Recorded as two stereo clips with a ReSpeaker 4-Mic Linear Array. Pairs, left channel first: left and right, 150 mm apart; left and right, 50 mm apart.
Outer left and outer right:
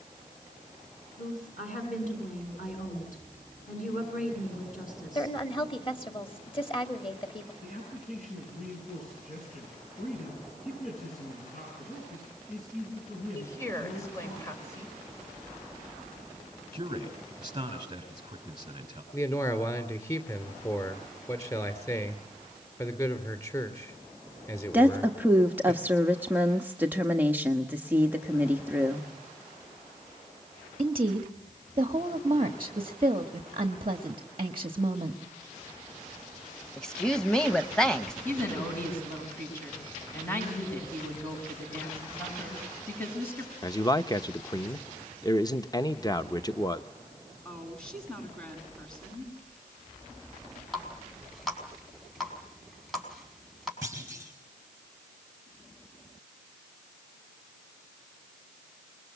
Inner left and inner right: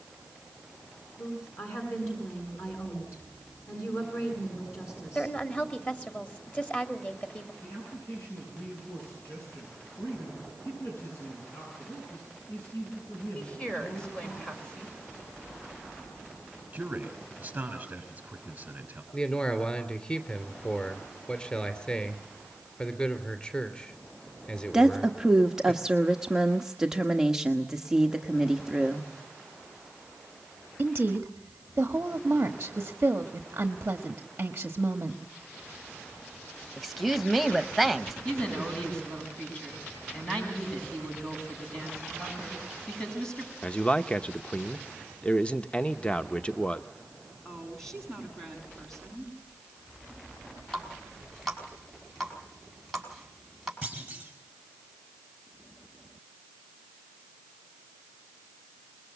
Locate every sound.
1.2 s a woman speaking: 65° left (ahead or behind), 7.5 m
5.2 s a woman speaking: 35° left (ahead or behind), 2 m
7.6 s a man speaking: 50° left (ahead or behind), 9 m
13.3 s a woman speaking: 20° left (ahead or behind), 5 m
16.7 s a man speaking: 30° right (ahead or behind), 5.5 m
19.1 s a man speaking: 25° left (ahead or behind), 3 m
24.7 s a woman speaking: 15° right (ahead or behind), 1.2 m
30.8 s a woman speaking: 40° right (ahead or behind), 1.5 m
36.8 s a woman speaking: 5° left (ahead or behind), 1.1 m
38.2 s a woman speaking: 15° left (ahead or behind), 8.5 m
43.6 s a man speaking: 25° left (ahead or behind), 0.8 m
47.5 s a woman speaking: 5° left (ahead or behind), 7.5 m
50.7 s a running tap: centre (ahead or behind), 5 m
53.8 s a clunk: 20° right (ahead or behind), 5.5 m